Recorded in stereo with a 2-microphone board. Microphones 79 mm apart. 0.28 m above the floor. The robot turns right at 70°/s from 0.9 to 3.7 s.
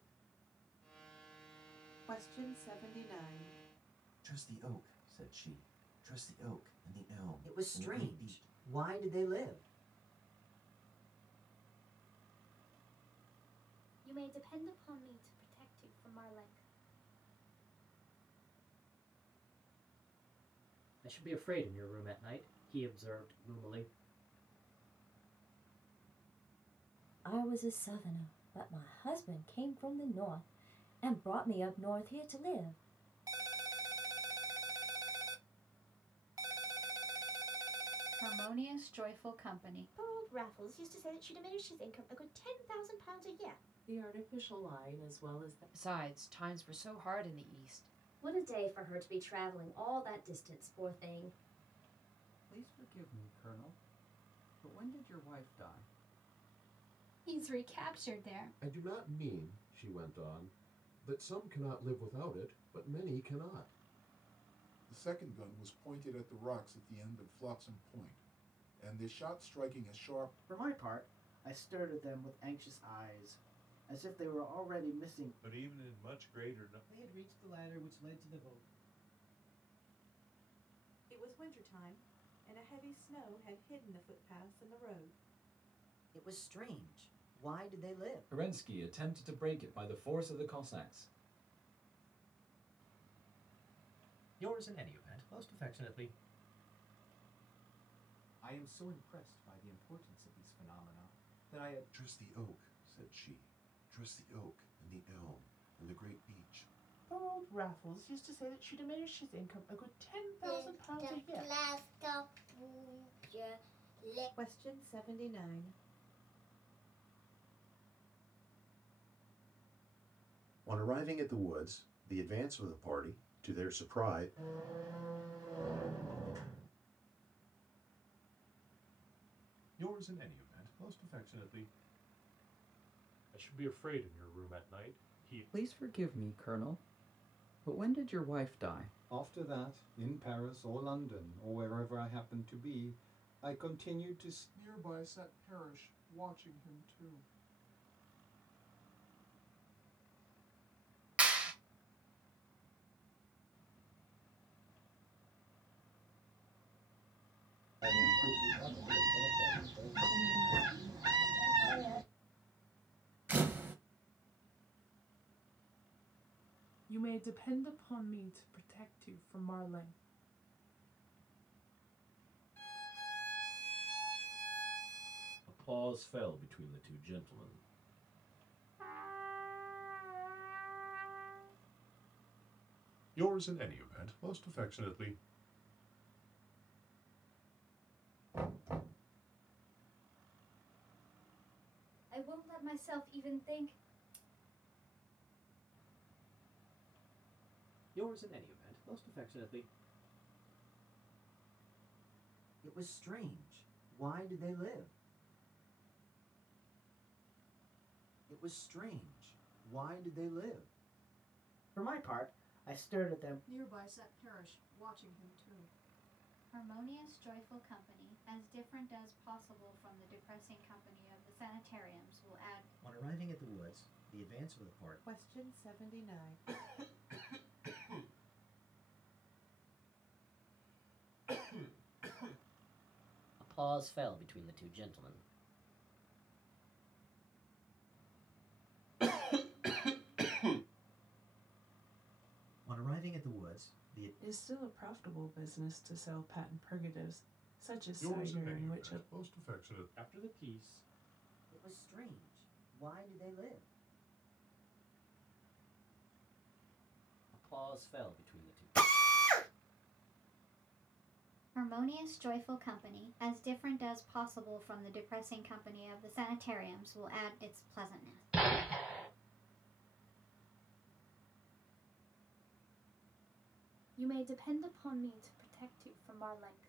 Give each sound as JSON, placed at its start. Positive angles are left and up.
{"t": 2.1, "sound": "a woman speaking", "azimuth_deg": 95, "distance_m": 1.6}
{"t": 4.2, "sound": "a man speaking", "side_deg": -50, "distance_m": 1.4}
{"t": 7.4, "sound": "a man speaking", "side_deg": -35, "distance_m": 2.5}
{"t": 14.0, "sound": "a woman speaking", "side_deg": 0, "distance_m": 1.7}
{"t": 21.0, "sound": "a man speaking", "side_deg": -5, "distance_m": 2.0}
{"t": 27.2, "sound": "a woman speaking", "side_deg": 25, "distance_m": 1.0}
{"t": 33.3, "sound": "a ringtone", "side_deg": -50, "distance_m": 0.5}
{"t": 38.2, "sound": "a woman speaking", "side_deg": -20, "distance_m": 1.1}
{"t": 40.0, "sound": "a woman speaking", "side_deg": 10, "distance_m": 1.5}
{"t": 43.9, "sound": "a woman speaking", "side_deg": -25, "distance_m": 2.0}
{"t": 45.7, "sound": "a woman speaking", "side_deg": -10, "distance_m": 1.0}
{"t": 48.2, "sound": "a woman speaking", "side_deg": -40, "distance_m": 2.5}
{"t": 52.5, "sound": "a man speaking", "side_deg": 30, "distance_m": 1.3}
{"t": 57.3, "sound": "a woman speaking", "side_deg": -10, "distance_m": 1.7}
{"t": 58.6, "sound": "a man speaking", "side_deg": -35, "distance_m": 2.5}
{"t": 64.9, "sound": "a man speaking", "side_deg": 5, "distance_m": 1.2}
{"t": 70.5, "sound": "a man speaking", "side_deg": -40, "distance_m": 2.5}
{"t": 75.4, "sound": "a man speaking", "side_deg": -40, "distance_m": 1.4}
{"t": 76.9, "sound": "a man speaking", "side_deg": -35, "distance_m": 2.0}
{"t": 81.1, "sound": "a woman speaking", "side_deg": 20, "distance_m": 1.7}
{"t": 86.1, "sound": "a man speaking", "side_deg": 5, "distance_m": 0.9}
{"t": 88.3, "sound": "a man speaking", "side_deg": -10, "distance_m": 1.3}
{"t": 94.4, "sound": "a man speaking", "side_deg": 0, "distance_m": 1.3}
{"t": 98.4, "sound": "a man speaking", "side_deg": 20, "distance_m": 1.2}
{"t": 101.9, "sound": "a man speaking", "side_deg": -20, "distance_m": 2.0}
{"t": 107.1, "sound": "a woman speaking", "side_deg": 20, "distance_m": 1.0}
{"t": 110.4, "sound": "singing", "side_deg": -45, "distance_m": 2.5}
{"t": 114.4, "sound": "a woman speaking", "side_deg": 15, "distance_m": 1.0}
{"t": 120.7, "sound": "a man speaking", "side_deg": -30, "distance_m": 1.2}
{"t": 124.4, "sound": "a squeak", "side_deg": -45, "distance_m": 2.5}
{"t": 129.8, "sound": "a man speaking", "side_deg": -50, "distance_m": 1.4}
{"t": 133.3, "sound": "a man speaking", "side_deg": -15, "distance_m": 1.1}
{"t": 135.5, "sound": "a man speaking", "side_deg": 0, "distance_m": 0.9}
{"t": 139.1, "sound": "a man speaking", "side_deg": -20, "distance_m": 1.3}
{"t": 144.6, "sound": "a woman speaking", "side_deg": -30, "distance_m": 1.7}
{"t": 151.2, "sound": "a clap", "side_deg": -15, "distance_m": 0.8}
{"t": 157.8, "sound": "a scream", "side_deg": -55, "distance_m": 1.7}
{"t": 163.3, "sound": "a camera shutter", "side_deg": -25, "distance_m": 0.7}
{"t": 166.9, "sound": "a woman speaking", "side_deg": 30, "distance_m": 1.2}
{"t": 172.6, "sound": "a violin", "side_deg": 30, "distance_m": 1.0}
{"t": 175.5, "sound": "a man speaking", "side_deg": -20, "distance_m": 1.7}
{"t": 178.8, "sound": "a trumpet", "side_deg": -25, "distance_m": 1.1}
{"t": 183.2, "sound": "a man speaking", "side_deg": 5, "distance_m": 1.1}
{"t": 188.3, "sound": "knocking", "side_deg": -35, "distance_m": 1.5}
{"t": 192.1, "sound": "a woman speaking", "side_deg": -35, "distance_m": 1.6}
{"t": 194.1, "sound": "scissors", "side_deg": -15, "distance_m": 1.1}
{"t": 197.9, "sound": "a man speaking", "side_deg": -10, "distance_m": 2.0}
{"t": 202.6, "sound": "a man speaking", "side_deg": -35, "distance_m": 1.9}
{"t": 208.3, "sound": "a man speaking", "side_deg": -25, "distance_m": 1.5}
{"t": 211.8, "sound": "a man speaking", "side_deg": 20, "distance_m": 1.3}
{"t": 213.5, "sound": "a woman speaking", "side_deg": -10, "distance_m": 2.5}
{"t": 216.5, "sound": "a woman speaking", "side_deg": -25, "distance_m": 2.5}
{"t": 222.8, "sound": "a man speaking", "side_deg": 0, "distance_m": 1.8}
{"t": 225.1, "sound": "a woman speaking", "side_deg": 25, "distance_m": 1.2}
{"t": 226.5, "sound": "a cough", "side_deg": -35, "distance_m": 3.0}
{"t": 233.4, "sound": "a man speaking", "side_deg": -15, "distance_m": 0.9}
{"t": 239.0, "sound": "a cough", "side_deg": -5, "distance_m": 1.2}
{"t": 242.7, "sound": "a man speaking", "side_deg": -40, "distance_m": 3.0}
{"t": 244.2, "sound": "a woman speaking", "side_deg": -45, "distance_m": 1.3}
{"t": 248.0, "sound": "a man speaking", "side_deg": -30, "distance_m": 1.5}
{"t": 250.0, "sound": "a man speaking", "side_deg": -20, "distance_m": 1.2}
{"t": 251.5, "sound": "a man speaking", "side_deg": -35, "distance_m": 1.5}
{"t": 257.3, "sound": "a man speaking", "side_deg": 25, "distance_m": 1.2}
{"t": 258.8, "sound": "a drill", "side_deg": 15, "distance_m": 1.4}
{"t": 261.6, "sound": "a woman speaking", "side_deg": -25, "distance_m": 1.1}
{"t": 268.3, "sound": "a gunshot", "side_deg": -10, "distance_m": 1.6}
{"t": 274.0, "sound": "a woman speaking", "side_deg": -45, "distance_m": 1.2}